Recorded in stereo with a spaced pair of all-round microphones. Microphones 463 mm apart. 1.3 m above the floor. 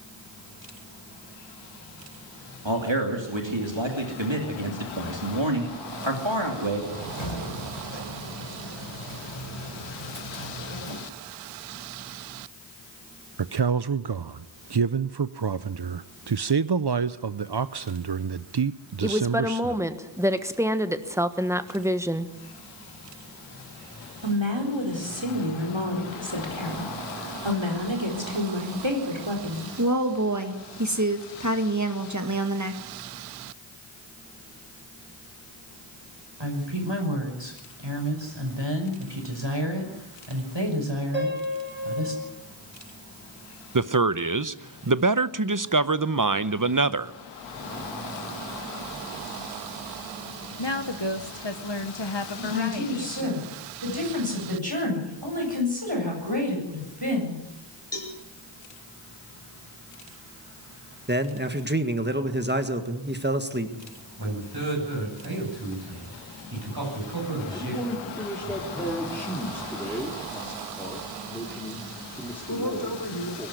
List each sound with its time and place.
2.6 s a man speaking: 70° right (ahead or behind), 3 m
6.9 s a cupboard door: 85° left, 4.5 m
13.4 s a man speaking: 60° right (ahead or behind), 0.6 m
19.0 s a woman speaking: 5° right (ahead or behind), 1.3 m
24.2 s a woman speaking: 75° right (ahead or behind), 5 m
29.8 s a woman speaking: 40° right (ahead or behind), 1.9 m
36.4 s a woman speaking: 65° right (ahead or behind), 5.5 m
41.1 s a piano: 25° right (ahead or behind), 8 m
43.8 s a man speaking: 45° right (ahead or behind), 0.8 m
50.6 s a woman speaking: 65° left (ahead or behind), 1.3 m
52.4 s a woman speaking: 55° right (ahead or behind), 8.5 m
57.9 s a cowbell: 65° left (ahead or behind), 4 m
61.1 s a man speaking: 20° right (ahead or behind), 1.8 m
64.2 s a man speaking: 55° right (ahead or behind), 9 m
67.5 s a man speaking: 5° left (ahead or behind), 3 m
72.5 s a woman speaking: 50° left (ahead or behind), 4 m